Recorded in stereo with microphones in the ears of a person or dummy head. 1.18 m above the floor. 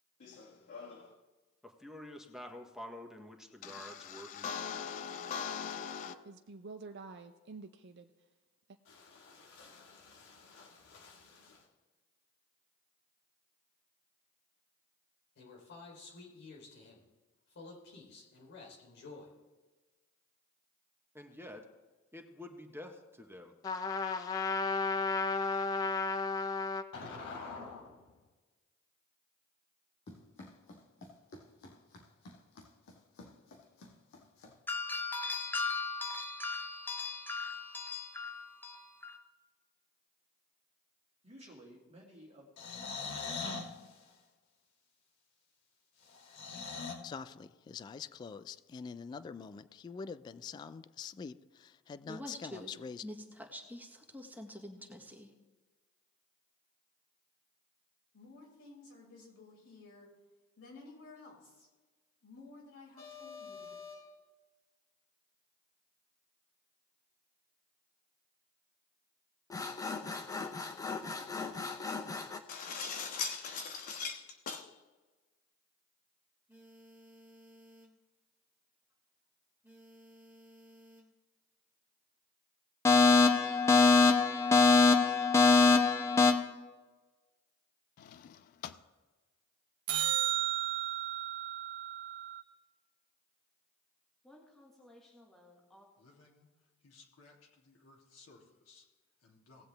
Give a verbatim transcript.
A furious battle followed in which the guards were in. His bewildered eyes indicated that... They were five sweet years to him, full of peace and rest and joy. And yet, it would be death to them. Usually, many of... Softly, his eyes closed, and in another moment he would have been sound asleep had not Scollops raised... mistouched a subtle sense of intimacy. More things are visible here than anywhere else. More than I have told you. One consolation alone, all living, he scratched the earth's surface and dumped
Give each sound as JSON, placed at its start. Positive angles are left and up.
{"t": 0.2, "sound": "running footsteps", "side_deg": 65, "distance_m": 3.0}
{"t": 1.6, "sound": "a man speaking", "side_deg": 5, "distance_m": 1.6}
{"t": 3.6, "sound": "a chime", "side_deg": 55, "distance_m": 0.7}
{"t": 6.2, "sound": "a woman speaking", "side_deg": -60, "distance_m": 0.6}
{"t": 8.8, "sound": "breathing", "side_deg": 60, "distance_m": 1.8}
{"t": 15.3, "sound": "a man speaking", "side_deg": 55, "distance_m": 3.5}
{"t": 21.1, "sound": "a man speaking", "side_deg": -5, "distance_m": 1.3}
{"t": 23.6, "sound": "a trumpet", "side_deg": 25, "distance_m": 0.7}
{"t": 26.9, "sound": "an explosion", "side_deg": 65, "distance_m": 2.5}
{"t": 30.1, "sound": "running footsteps", "side_deg": 25, "distance_m": 2.5}
{"t": 34.7, "sound": "a doorbell", "side_deg": 5, "distance_m": 0.8}
{"t": 41.2, "sound": "a man speaking", "side_deg": -40, "distance_m": 2.5}
{"t": 42.6, "sound": "snoring", "side_deg": 80, "distance_m": 2.5}
{"t": 47.0, "sound": "a man speaking", "side_deg": 30, "distance_m": 0.6}
{"t": 52.1, "sound": "a woman speaking", "side_deg": 0, "distance_m": 1.6}
{"t": 58.1, "sound": "a woman speaking", "side_deg": 75, "distance_m": 6.0}
{"t": 63.0, "sound": "an alarm", "side_deg": 40, "distance_m": 6.5}
{"t": 69.5, "sound": "sawing", "side_deg": 10, "distance_m": 0.6}
{"t": 72.5, "sound": "dishes clattering", "side_deg": 40, "distance_m": 1.0}
{"t": 76.5, "sound": "a phone buzzing", "side_deg": -5, "distance_m": 1.2}
{"t": 82.8, "sound": "a fire alarm", "side_deg": 15, "distance_m": 0.9}
{"t": 88.0, "sound": "a drawer", "side_deg": 55, "distance_m": 0.6}
{"t": 89.9, "sound": "a bell", "side_deg": -60, "distance_m": 0.6}
{"t": 94.2, "sound": "a woman speaking", "side_deg": -5, "distance_m": 1.9}
{"t": 96.0, "sound": "a man speaking", "side_deg": 80, "distance_m": 3.0}